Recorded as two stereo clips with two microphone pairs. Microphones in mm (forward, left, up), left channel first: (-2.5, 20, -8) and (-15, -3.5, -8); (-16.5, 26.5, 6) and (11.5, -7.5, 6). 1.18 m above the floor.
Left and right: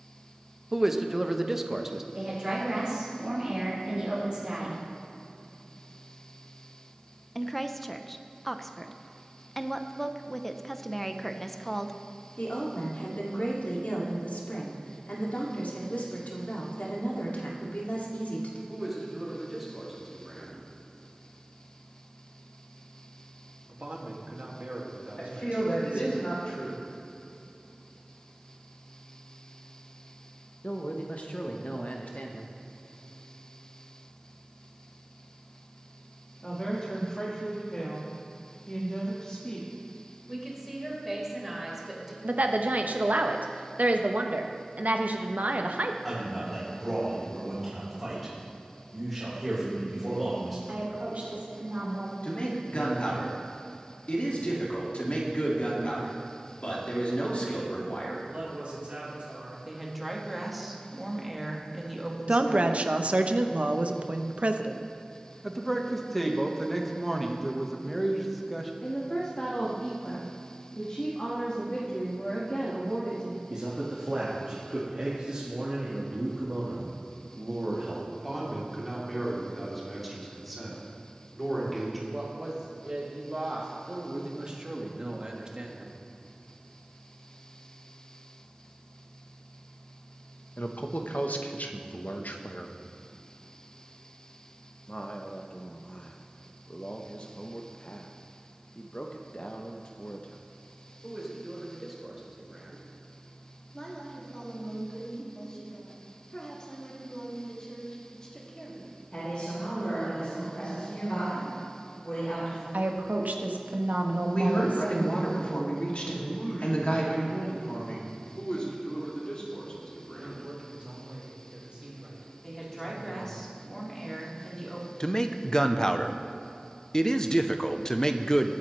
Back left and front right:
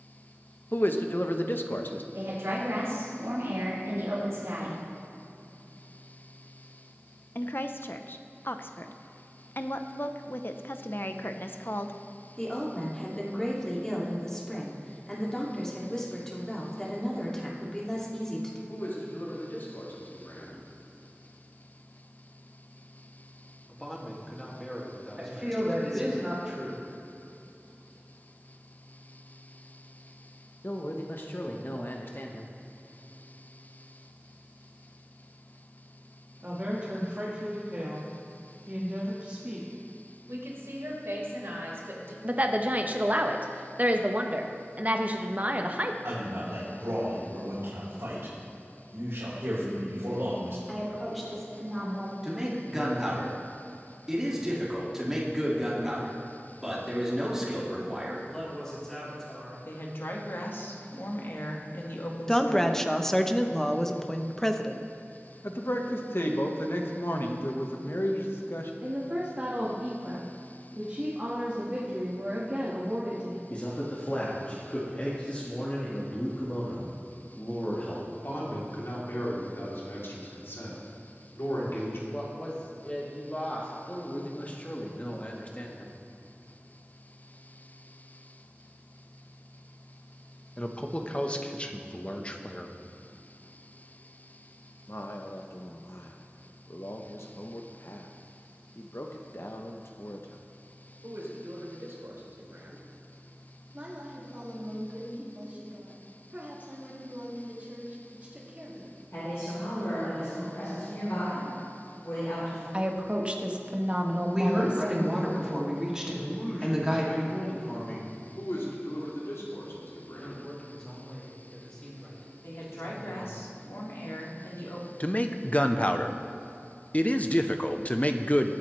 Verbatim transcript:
Who is to deliver the discourse, Miss? They have dry grass, warm air, and the open sky. In Christ Church, Oxford, and what the book with its customary curtness called The Old Man had been gravely ill in the spring, and the doctors had whispered to Ralph that another attack would be less easy to do. Who is to deliver the discourse, Mister Graham? A bondman could not bear it without... I feel that it is not true. Dilworthy must surely know I understand him. Albert turned frightfully pale. He endeavored to speak. We could see her face and eyes, but... Do but that the giant should allow it. There is the wonder. And that he should admire the height. I do not like a brawl where one cannot fight. You shall hear from me before long, Miss... I approached this phenomenal... To make gunpowder. It is difficult to make good gunpowder, but there is no skill required. Love was its avatar. They had dry grass, warm air, and the open Don sky. Bradshaw, sergeant-at-law, was appointed president. At the breakfast table the next morning there was a merry discussion. In the first battle of Ypres, the chief honors of victory were again awarded to him. He's up at the flat where she cooked eggs this morning in a blue kimono. Lord help him. A bondman could not bear it without his master's consent, nor engage him. What was deadly loss? Dilworthy must surely know I understand him. In a public house kitchen with a large fire. Mile after mile, along his homeward path, he broke it down and tore it up. Who is to deliver the discourse, Mister Graham? My lot had fallen among good people, she thought. Perhaps I might belong to the church which took care of me. Had they somehow learned of his own presence nearby? Were they out to find? I approached this phenomenal We heard running water before we reached it, and the guide... Rainbow farming. Who is to deliver the discourse, Mister Graham? It worked in his own way, because it seemed right. They had dry grass, warm air, and the open... To make gunpowder. It is difficult to make good...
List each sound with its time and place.
0.7 s a man speaking: 170° left, 0.9 m
2.1 s a woman speaking: 60° right, 4 m
7.3 s a woman speaking: 150° left, 0.7 m
12.4 s a woman speaking: 55° left, 2.5 m
18.7 s a man speaking: 160° left, 3 m
23.7 s a man speaking: 150° right, 2 m
25.2 s a man speaking: 25° left, 3 m
30.6 s a man speaking: 95° left, 1.1 m
36.4 s a woman speaking: 5° left, 1.8 m
40.3 s a woman speaking: 40° right, 4.5 m
42.2 s a woman speaking: 105° right, 0.8 m
46.0 s a man speaking: 45° right, 4 m
50.7 s a woman speaking: 135° right, 3.5 m
52.2 s a man speaking: 30° left, 2 m
58.3 s a man speaking: 145° right, 3.5 m
59.6 s a woman speaking: 160° left, 1.8 m
62.3 s a woman speaking: 150° right, 0.8 m
65.4 s a man speaking: 155° left, 1.3 m
68.8 s a woman speaking: 5° left, 1.6 m
73.5 s a man speaking: 175° right, 1.8 m
78.1 s a man speaking: 155° left, 3 m
82.1 s a woman speaking: 170° right, 1.6 m
83.9 s a man speaking: 175° right, 1.7 m
90.6 s a man speaking: 65° left, 1.1 m
94.9 s a man speaking: 110° left, 0.7 m
101.0 s a man speaking: 35° right, 3.5 m
103.7 s a woman speaking: 5° left, 3 m
109.1 s a woman speaking: 110° left, 4.5 m
112.7 s a woman speaking: 115° right, 1.2 m
114.3 s a woman speaking: 25° left, 2.5 m
116.0 s a man speaking: 70° left, 3.5 m
118.4 s a man speaking: 120° left, 3 m
120.1 s a man speaking: 155° right, 4.5 m
122.4 s a woman speaking: 135° left, 2.5 m
125.0 s a man speaking: 120° left, 0.7 m